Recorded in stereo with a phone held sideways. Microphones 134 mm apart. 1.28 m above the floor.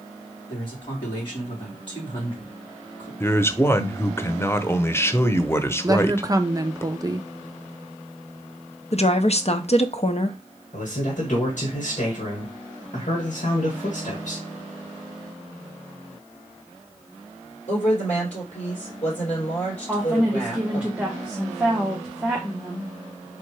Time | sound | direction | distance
0.5 | a man speaking | 40° left (ahead or behind) | 3.5 m
3.2 | a man speaking | 20° left (ahead or behind) | 0.6 m
5.8 | a woman speaking | 25° right (ahead or behind) | 0.5 m
8.9 | a woman speaking | 50° left (ahead or behind) | 0.6 m
10.7 | a man speaking | 65° left (ahead or behind) | 1.9 m
17.7 | a woman speaking | 55° left (ahead or behind) | 3 m
19.9 | a woman speaking | 5° right (ahead or behind) | 1.0 m